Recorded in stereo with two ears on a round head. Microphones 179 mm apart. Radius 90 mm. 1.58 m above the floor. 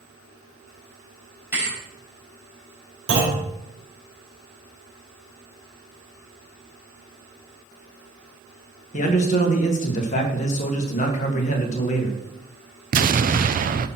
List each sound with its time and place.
1.5 s a thud: 10° right (ahead or behind), 5.5 m
3.1 s a clunk: 80° right, 3.5 m
8.9 s a man speaking: 40° left (ahead or behind), 1.8 m
12.9 s an explosion: 45° right (ahead or behind), 0.6 m